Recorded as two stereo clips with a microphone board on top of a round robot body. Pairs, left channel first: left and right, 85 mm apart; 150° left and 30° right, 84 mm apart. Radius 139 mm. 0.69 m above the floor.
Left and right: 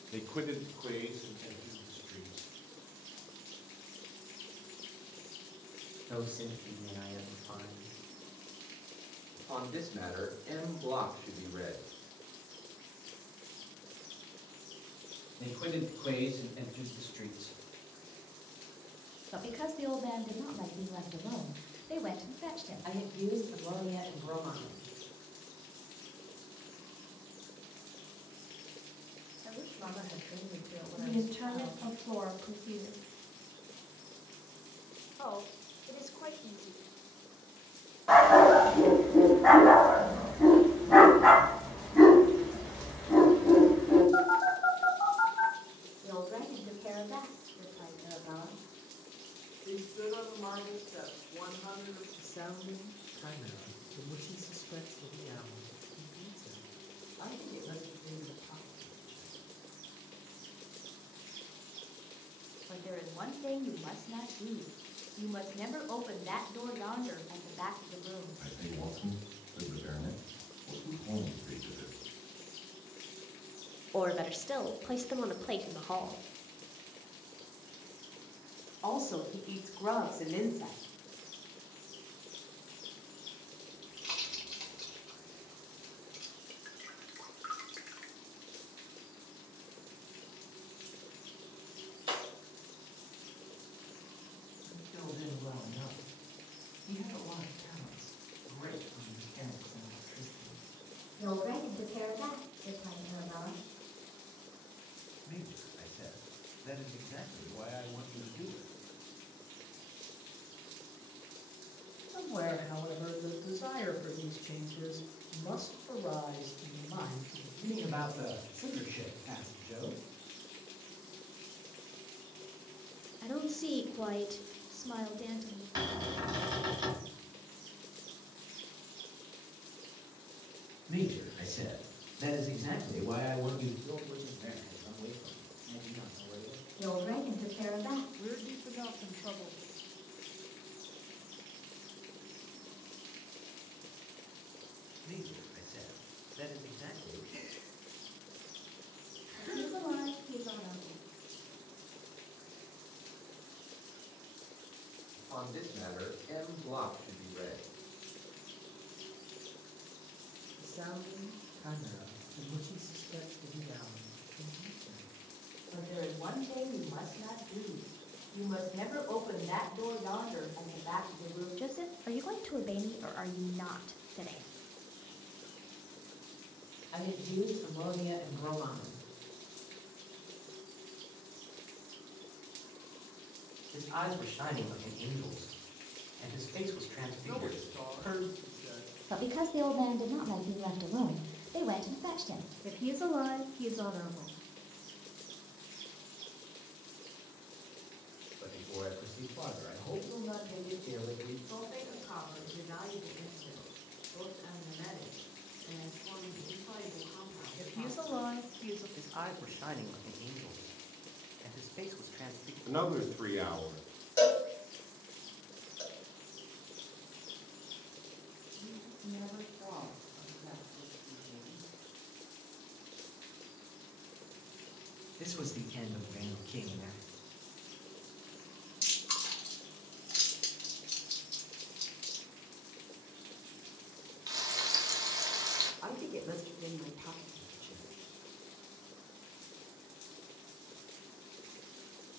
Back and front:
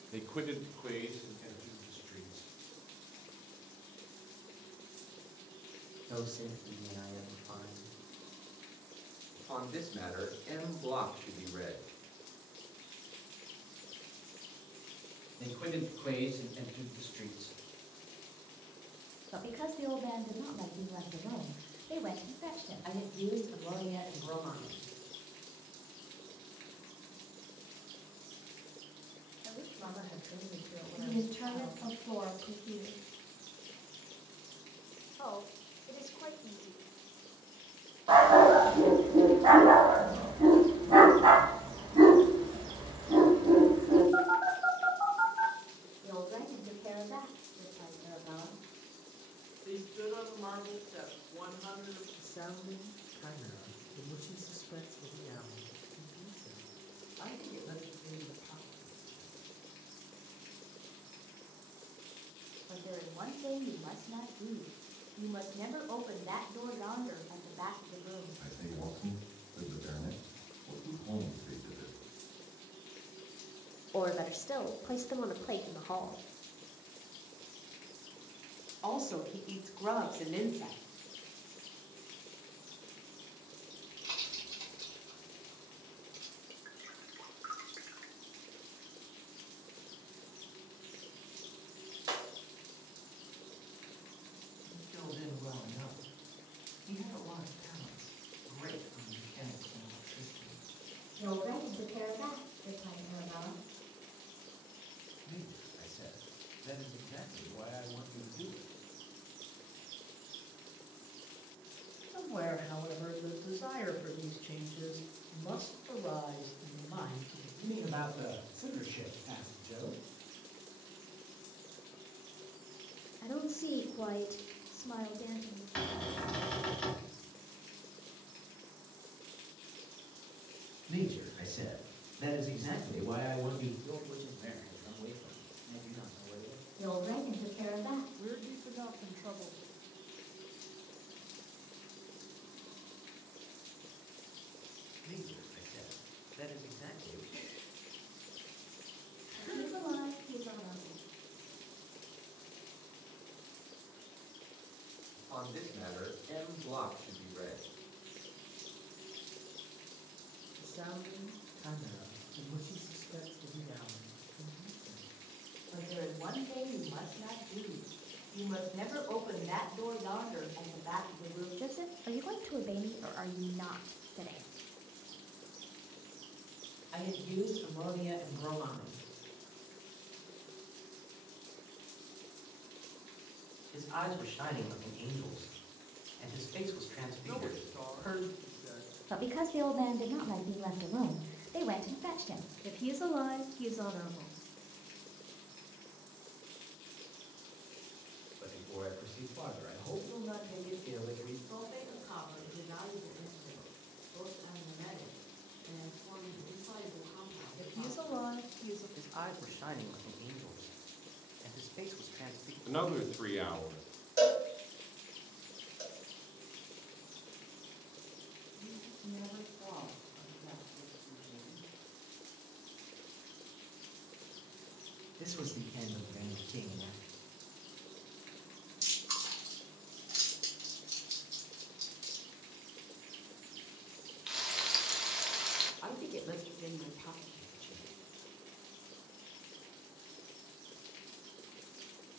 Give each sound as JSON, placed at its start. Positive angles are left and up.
{"t": 0.1, "sound": "a man speaking", "azimuth_deg": 40, "distance_m": 0.5}
{"t": 6.1, "sound": "a man speaking", "azimuth_deg": -20, "distance_m": 0.9}
{"t": 9.3, "sound": "a man speaking", "azimuth_deg": -115, "distance_m": 1.0}
{"t": 15.4, "sound": "a man speaking", "azimuth_deg": 75, "distance_m": 1.8}
{"t": 19.3, "sound": "a woman speaking", "azimuth_deg": -10, "distance_m": 0.8}
{"t": 22.8, "sound": "a woman speaking", "azimuth_deg": -120, "distance_m": 1.7}
{"t": 29.4, "sound": "a woman speaking", "azimuth_deg": -50, "distance_m": 1.1}
{"t": 31.0, "sound": "a woman speaking", "azimuth_deg": -145, "distance_m": 1.4}
{"t": 35.2, "sound": "a woman speaking", "azimuth_deg": 125, "distance_m": 0.5}
{"t": 38.1, "sound": "a dog barking", "azimuth_deg": 0, "distance_m": 0.7}
{"t": 44.1, "sound": "a phone buzzing", "azimuth_deg": 55, "distance_m": 1.5}
{"t": 46.0, "sound": "a woman speaking", "azimuth_deg": -45, "distance_m": 1.3}
{"t": 49.6, "sound": "a woman speaking", "azimuth_deg": 45, "distance_m": 1.0}
{"t": 52.2, "sound": "a man speaking", "azimuth_deg": 120, "distance_m": 0.5}
{"t": 57.2, "sound": "a woman speaking", "azimuth_deg": 80, "distance_m": 1.1}
{"t": 62.7, "sound": "a woman speaking", "azimuth_deg": 5, "distance_m": 0.7}
{"t": 68.4, "sound": "a man speaking", "azimuth_deg": -10, "distance_m": 1.6}
{"t": 73.9, "sound": "a woman speaking", "azimuth_deg": 180, "distance_m": 0.5}
{"t": 78.8, "sound": "a woman speaking", "azimuth_deg": 45, "distance_m": 1.0}
{"t": 83.7, "sound": "a pop", "azimuth_deg": -5, "distance_m": 1.6}
{"t": 86.5, "sound": "dripping", "azimuth_deg": -15, "distance_m": 1.0}
{"t": 92.1, "sound": "breaking glass", "azimuth_deg": -75, "distance_m": 0.8}
{"t": 94.7, "sound": "a woman speaking", "azimuth_deg": 70, "distance_m": 1.6}
{"t": 101.2, "sound": "a woman speaking", "azimuth_deg": 35, "distance_m": 1.7}
{"t": 105.3, "sound": "a man speaking", "azimuth_deg": 145, "distance_m": 0.8}
{"t": 112.1, "sound": "a man speaking", "azimuth_deg": 90, "distance_m": 1.0}
{"t": 117.6, "sound": "a man speaking", "azimuth_deg": -25, "distance_m": 1.0}
{"t": 123.2, "sound": "a woman speaking", "azimuth_deg": 175, "distance_m": 0.6}
{"t": 125.8, "sound": "a cupboard door", "azimuth_deg": -130, "distance_m": 0.7}
{"t": 130.9, "sound": "a man speaking", "azimuth_deg": -55, "distance_m": 1.4}
{"t": 133.8, "sound": "a man speaking", "azimuth_deg": -75, "distance_m": 0.9}
{"t": 136.8, "sound": "a woman speaking", "azimuth_deg": 10, "distance_m": 1.3}
{"t": 138.2, "sound": "a woman speaking", "azimuth_deg": 10, "distance_m": 0.5}
{"t": 145.1, "sound": "a man speaking", "azimuth_deg": -150, "distance_m": 0.8}
{"t": 147.3, "sound": "a gasp", "azimuth_deg": -145, "distance_m": 1.2}
{"t": 149.4, "sound": "a woman speaking", "azimuth_deg": 25, "distance_m": 1.1}
{"t": 155.2, "sound": "a man speaking", "azimuth_deg": 30, "distance_m": 1.7}
{"t": 160.6, "sound": "a man speaking", "azimuth_deg": -75, "distance_m": 0.6}
{"t": 165.7, "sound": "a woman speaking", "azimuth_deg": 45, "distance_m": 1.3}
{"t": 171.6, "sound": "a woman speaking", "azimuth_deg": 20, "distance_m": 0.5}
{"t": 176.9, "sound": "a woman speaking", "azimuth_deg": 60, "distance_m": 1.3}
{"t": 183.7, "sound": "a man speaking", "azimuth_deg": -115, "distance_m": 1.9}
{"t": 187.3, "sound": "a man speaking", "azimuth_deg": -90, "distance_m": 0.8}
{"t": 189.1, "sound": "a woman speaking", "azimuth_deg": -85, "distance_m": 0.6}
{"t": 192.6, "sound": "a woman speaking", "azimuth_deg": -125, "distance_m": 0.5}
{"t": 198.4, "sound": "a man speaking", "azimuth_deg": 55, "distance_m": 1.1}
{"t": 201.4, "sound": "a woman speaking", "azimuth_deg": 10, "distance_m": 1.7}
{"t": 207.6, "sound": "a woman speaking", "azimuth_deg": 165, "distance_m": 0.7}
{"t": 209.0, "sound": "a man speaking", "azimuth_deg": -50, "distance_m": 0.6}
{"t": 212.7, "sound": "a man speaking", "azimuth_deg": -125, "distance_m": 0.6}
{"t": 214.2, "sound": "a cowbell", "azimuth_deg": 25, "distance_m": 1.1}
{"t": 218.6, "sound": "a woman speaking", "azimuth_deg": -140, "distance_m": 2.0}
{"t": 225.2, "sound": "a man speaking", "azimuth_deg": 0, "distance_m": 0.9}
{"t": 228.8, "sound": "chewing", "azimuth_deg": 25, "distance_m": 1.8}
{"t": 234.3, "sound": "frying", "azimuth_deg": -110, "distance_m": 0.6}
{"t": 235.8, "sound": "a woman speaking", "azimuth_deg": -135, "distance_m": 0.9}